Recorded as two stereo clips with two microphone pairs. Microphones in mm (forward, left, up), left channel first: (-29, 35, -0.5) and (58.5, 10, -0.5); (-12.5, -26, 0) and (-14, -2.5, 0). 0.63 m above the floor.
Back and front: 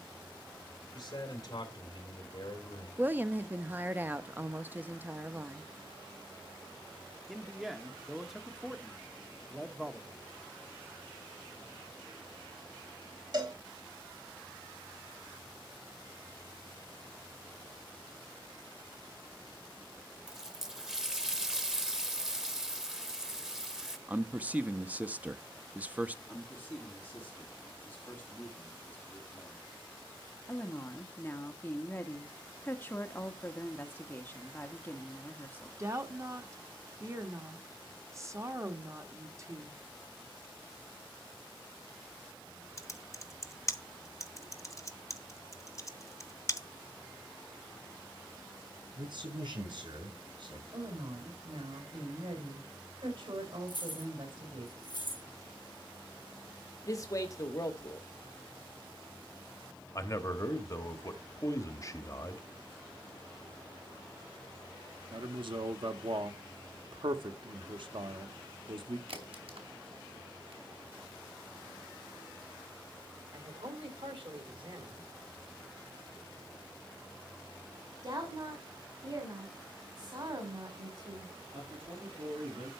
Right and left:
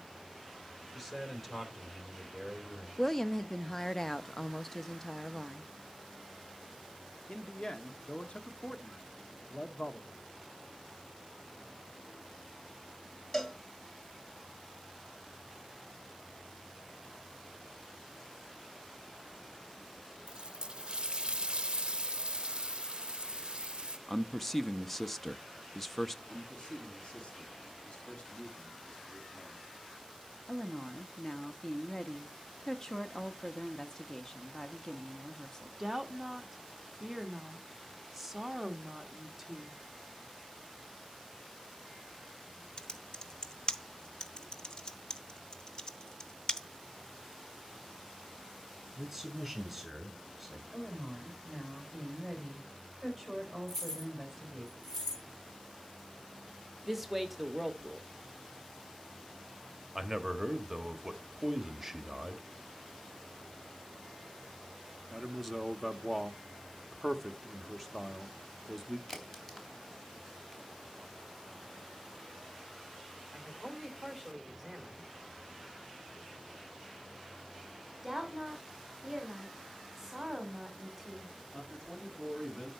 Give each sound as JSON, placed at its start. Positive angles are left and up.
{"t": 0.9, "sound": "a man speaking", "azimuth_deg": -155, "distance_m": 2.5}
{"t": 3.0, "sound": "a woman speaking", "azimuth_deg": -50, "distance_m": 0.5}
{"t": 7.3, "sound": "a man speaking", "azimuth_deg": -105, "distance_m": 0.9}
{"t": 13.3, "sound": "a cowbell", "azimuth_deg": -20, "distance_m": 1.3}
{"t": 20.3, "sound": "a running tap", "azimuth_deg": 65, "distance_m": 0.7}
{"t": 24.1, "sound": "a man speaking", "azimuth_deg": -45, "distance_m": 0.6}
{"t": 26.3, "sound": "a man speaking", "azimuth_deg": -130, "distance_m": 5.0}
{"t": 30.5, "sound": "a woman speaking", "azimuth_deg": -135, "distance_m": 1.1}
{"t": 35.8, "sound": "a woman speaking", "azimuth_deg": 10, "distance_m": 1.3}
{"t": 42.8, "sound": "typing on a keyboard", "azimuth_deg": -140, "distance_m": 0.9}
{"t": 49.0, "sound": "a man speaking", "azimuth_deg": 10, "distance_m": 6.0}
{"t": 50.7, "sound": "a woman speaking", "azimuth_deg": 0, "distance_m": 3.5}
{"t": 53.7, "sound": "keys jangling", "azimuth_deg": -160, "distance_m": 1.9}
{"t": 56.9, "sound": "a man speaking", "azimuth_deg": 180, "distance_m": 1.3}
{"t": 60.0, "sound": "a man speaking", "azimuth_deg": 165, "distance_m": 1.4}
{"t": 65.1, "sound": "a man speaking", "azimuth_deg": -5, "distance_m": 1.1}
{"t": 69.1, "sound": "a crack", "azimuth_deg": -15, "distance_m": 3.5}
{"t": 73.3, "sound": "a man speaking", "azimuth_deg": -5, "distance_m": 3.0}
{"t": 78.0, "sound": "a woman speaking", "azimuth_deg": 15, "distance_m": 2.5}
{"t": 81.5, "sound": "a man speaking", "azimuth_deg": -15, "distance_m": 8.5}